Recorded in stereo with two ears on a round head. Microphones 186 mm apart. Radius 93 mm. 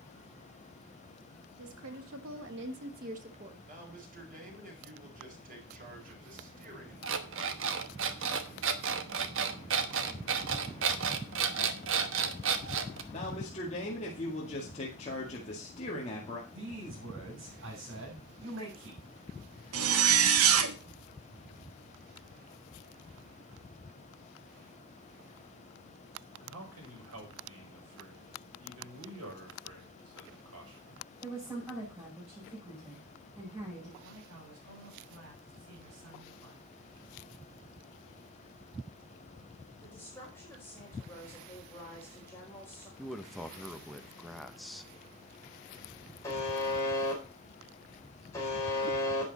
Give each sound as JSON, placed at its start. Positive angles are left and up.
{"t": 1.6, "sound": "a woman speaking", "side_deg": -80, "distance_m": 2.5}
{"t": 3.7, "sound": "a man speaking", "side_deg": -45, "distance_m": 5.0}
{"t": 7.0, "sound": "an alarm clock", "side_deg": -70, "distance_m": 1.1}
{"t": 13.1, "sound": "a man speaking", "side_deg": 30, "distance_m": 2.0}
{"t": 16.5, "sound": "a man speaking", "side_deg": -75, "distance_m": 7.0}
{"t": 19.7, "sound": "a zipper", "side_deg": -75, "distance_m": 1.3}
{"t": 26.4, "sound": "a man speaking", "side_deg": -85, "distance_m": 7.0}
{"t": 31.2, "sound": "a woman speaking", "side_deg": -10, "distance_m": 6.0}
{"t": 34.0, "sound": "a man speaking", "side_deg": -90, "distance_m": 6.5}
{"t": 39.8, "sound": "a woman speaking", "side_deg": 10, "distance_m": 5.0}
{"t": 43.0, "sound": "a man speaking", "side_deg": 0, "distance_m": 1.0}
{"t": 46.2, "sound": "a buzzer", "side_deg": 15, "distance_m": 4.5}